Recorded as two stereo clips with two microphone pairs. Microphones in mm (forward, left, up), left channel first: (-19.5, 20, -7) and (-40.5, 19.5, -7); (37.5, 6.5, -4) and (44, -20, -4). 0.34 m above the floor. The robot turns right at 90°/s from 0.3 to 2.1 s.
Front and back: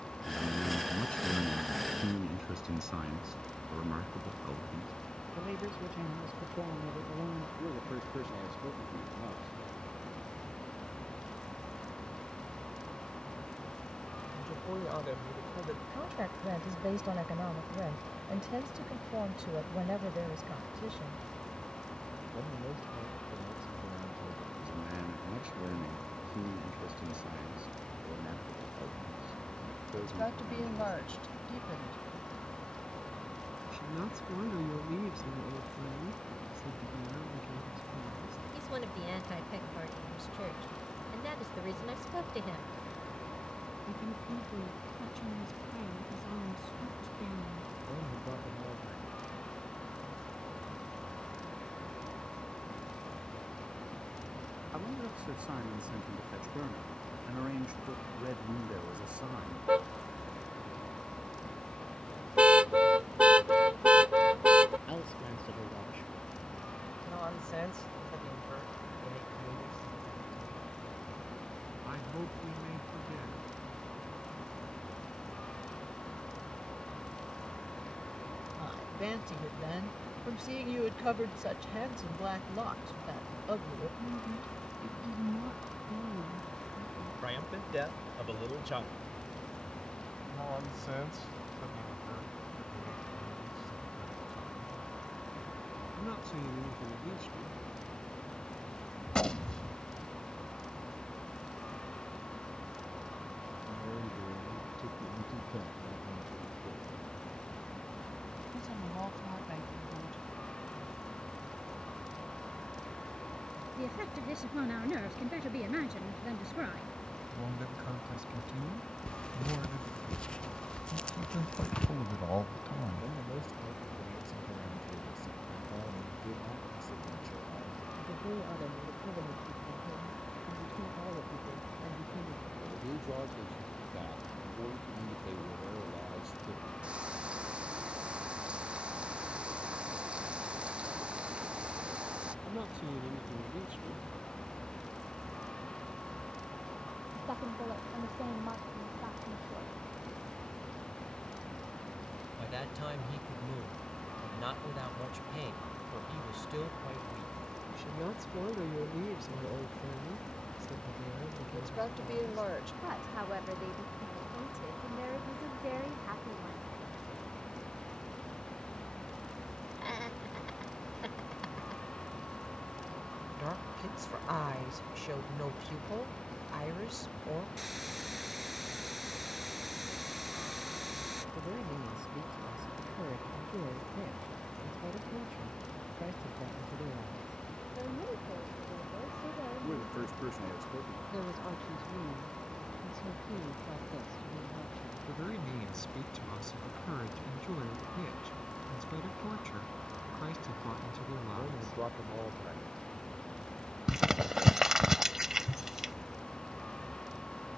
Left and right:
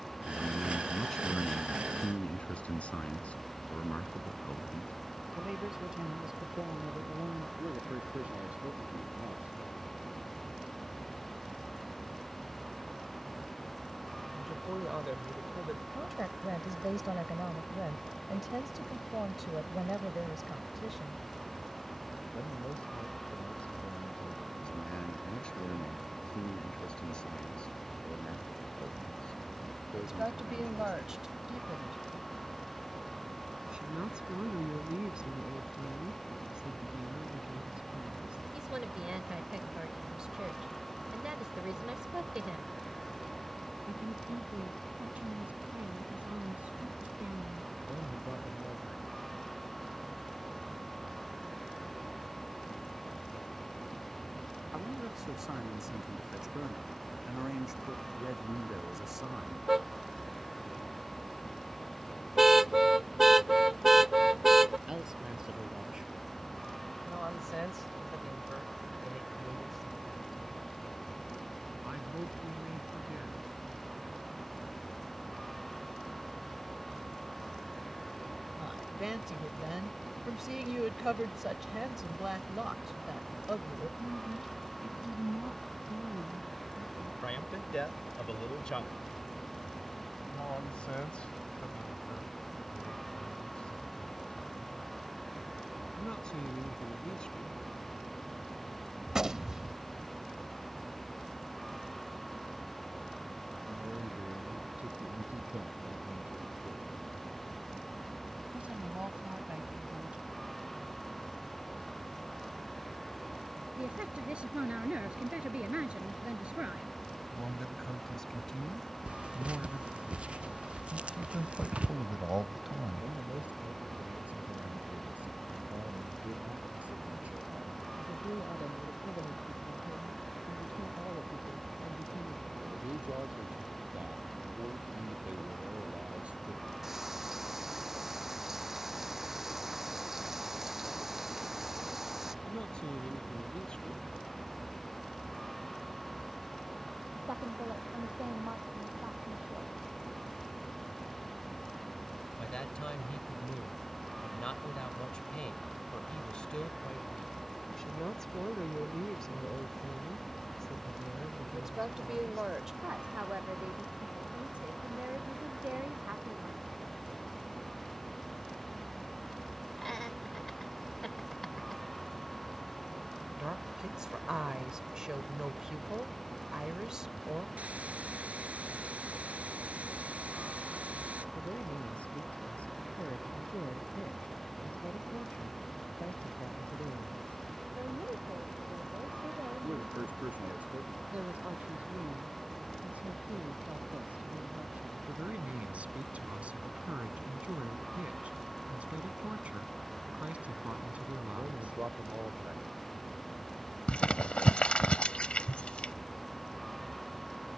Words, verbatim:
and learned much learning, keen interest in science, a remarkable eloquence. The neighbors which Anne was performing with it alone. You were the first person I had spoken to in the house. Fully automated credit. Contract rent is based on economic rent and tends to conform to it whenever there is competition. Then the most part of the next door neighbor was a man of much learning, keen interest in science, a remarkable eloquence. It's got to be enlarged, deepened. Should not squander your leaves, my old friend, said De Vere, licking his paws. He's one of the anti-peg party in his church, and that is the reason I spoke to him. I think deeply, touching his clay with his own sweet hand. Then he brought them all back. I wonder if Sir Simon sent him to fetch Bernard, and arranged the Red Window as a sign. Alice glanced at her watch. Nonsense, said the Emperor, in a kindly, sympathetic tone. I hope we may forget it. I fancied it then, from seeing you had covered such handsome black locks with that ugly oak. Lady, it was not very pretty. Triumphant death of a little child. Nonsense, said the Emperor, in a kindly, sympathetic tone. I'm not saying anything against you. The merry boy took the empty cup and drank it full. Put on the wall-flower banquet board. The effect of this upon our nerves can better be imagined than described. The longer the contest continued, the more evident it became. You've been quite full of it all the time. Then the most part of the knights of the Round Table sat, and following good optics of nature are... Until fully automated covenant between him, and between all the people, and between the... I will here draw attention to the fact, in order to indicate where error lies thickly. I'm not saying anything against you. Second bullet from the same marksman stopped him short. By that time he could move, and not without much pain, for he was still quite weak. You should not squander your leaves, my old friend, said De Vere, licking his paws. It's got to be enlarged. But, however, they became acquainted, the marriage was a very happy one. Dark pits for eyes showed no pupil, iris, or... The very names speak to us of the courage and joy which, in spite of conflict, Christ had brought into their lives. There were many souls to rejoice, so very many. You were the first person I had spoken to. There was Archie's wound, and so few thought this to be a hardship. The very names speak to us of the courage and joy which, in spite of torture, Christ had brought into their lives. Then he brought them all back.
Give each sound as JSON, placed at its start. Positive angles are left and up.
{"t": 0.3, "sound": "a man speaking", "azimuth_deg": -35}
{"t": 5.3, "sound": "a man speaking", "azimuth_deg": -145}
{"t": 7.6, "sound": "a man speaking", "azimuth_deg": -110}
{"t": 14.3, "sound": "a woman speaking", "azimuth_deg": -15}
{"t": 15.9, "sound": "a woman speaking", "azimuth_deg": -170}
{"t": 22.3, "sound": "a man speaking", "azimuth_deg": 145}
{"t": 24.6, "sound": "a man speaking", "azimuth_deg": 155}
{"t": 29.9, "sound": "a woman speaking", "azimuth_deg": -10}
{"t": 33.6, "sound": "a woman speaking", "azimuth_deg": -130}
{"t": 38.5, "sound": "a woman speaking", "azimuth_deg": -85}
{"t": 43.9, "sound": "a woman speaking", "azimuth_deg": -70}
{"t": 47.9, "sound": "a man speaking", "azimuth_deg": 30}
{"t": 54.7, "sound": "a man speaking", "azimuth_deg": -155}
{"t": 59.7, "sound": "a car horn", "azimuth_deg": -155}
{"t": 64.9, "sound": "a man speaking", "azimuth_deg": -15}
{"t": 67.0, "sound": "a man speaking", "azimuth_deg": 15}
{"t": 71.8, "sound": "a man speaking", "azimuth_deg": -150}
{"t": 78.6, "sound": "a woman speaking", "azimuth_deg": -150}
{"t": 84.0, "sound": "a woman speaking", "azimuth_deg": -160}
{"t": 87.2, "sound": "a man speaking", "azimuth_deg": 115}
{"t": 90.3, "sound": "a man speaking", "azimuth_deg": 95}
{"t": 96.0, "sound": "a man speaking", "azimuth_deg": 50}
{"t": 99.1, "sound": "a gunshot", "azimuth_deg": -20}
{"t": 103.7, "sound": "a man speaking", "azimuth_deg": -65}
{"t": 108.5, "sound": "a woman speaking", "azimuth_deg": -60}
{"t": 113.8, "sound": "a woman speaking", "azimuth_deg": -120}
{"t": 117.3, "sound": "a man speaking", "azimuth_deg": 170}
{"t": 119.1, "sound": "tearing paper", "azimuth_deg": -40}
{"t": 120.9, "sound": "a man speaking", "azimuth_deg": 0}
{"t": 123.0, "sound": "a man speaking", "azimuth_deg": -75}
{"t": 128.0, "sound": "a woman speaking", "azimuth_deg": 140}
{"t": 132.6, "sound": "a man speaking", "azimuth_deg": -115}
{"t": 136.8, "sound": "frying", "azimuth_deg": -150}
{"t": 142.4, "sound": "a man speaking", "azimuth_deg": 155}
{"t": 147.2, "sound": "a woman speaking", "azimuth_deg": -125}
{"t": 152.4, "sound": "a man speaking", "azimuth_deg": 90}
{"t": 157.7, "sound": "a woman speaking", "azimuth_deg": 135}
{"t": 161.5, "sound": "a woman speaking", "azimuth_deg": -40}
{"t": 162.8, "sound": "a woman speaking", "azimuth_deg": -115}
{"t": 169.8, "sound": "laughter", "azimuth_deg": 35}
{"t": 173.4, "sound": "a woman speaking", "azimuth_deg": -90}
{"t": 177.6, "sound": "a hiss", "azimuth_deg": -95}
{"t": 181.3, "sound": "a man speaking", "azimuth_deg": 130}
{"t": 187.8, "sound": "a woman speaking", "azimuth_deg": -75}
{"t": 189.6, "sound": "a man speaking", "azimuth_deg": -90}
{"t": 191.1, "sound": "a woman speaking", "azimuth_deg": -60}
{"t": 195.1, "sound": "a man speaking", "azimuth_deg": -55}
{"t": 201.3, "sound": "a man speaking", "azimuth_deg": -100}
{"t": 203.9, "sound": "crumpling", "azimuth_deg": 125}